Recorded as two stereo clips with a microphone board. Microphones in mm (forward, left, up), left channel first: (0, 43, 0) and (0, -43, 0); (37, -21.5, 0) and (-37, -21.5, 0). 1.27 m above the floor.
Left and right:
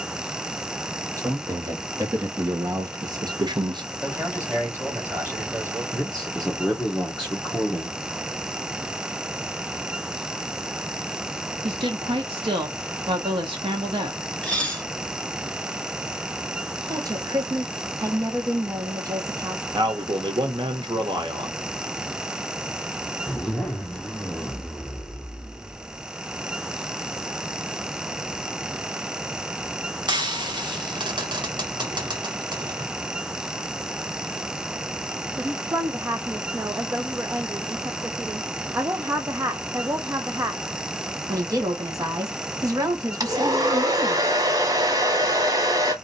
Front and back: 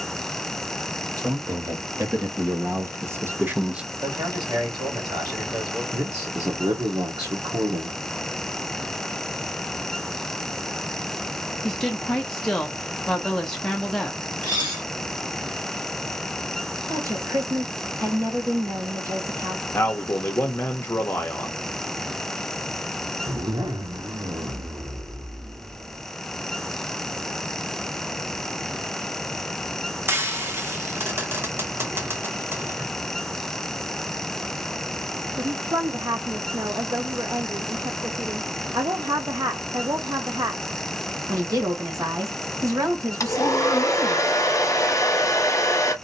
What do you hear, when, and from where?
1.2 s a man speaking: 145° right, 2 m; by 3.9 s 100° right, 0.8 m
4.0 s a man speaking: 160° right, 3 m
5.9 s a man speaking: straight behind, 1.6 m
11.6 s a woman speaking: 85° right, 1.0 m
14.4 s dishes clattering: 165° left, 1.8 m
16.9 s a woman speaking: 140° right, 1.3 m
19.7 s a man speaking: 60° right, 1.0 m
23.3 s a zipper: 170° left, 1.1 m
30.1 s frying: 120° right, 1.3 m
35.4 s a woman speaking: 150° right, 0.6 m
41.3 s a woman speaking: 140° right, 1.4 m
43.2 s a hair dryer: 45° right, 1.2 m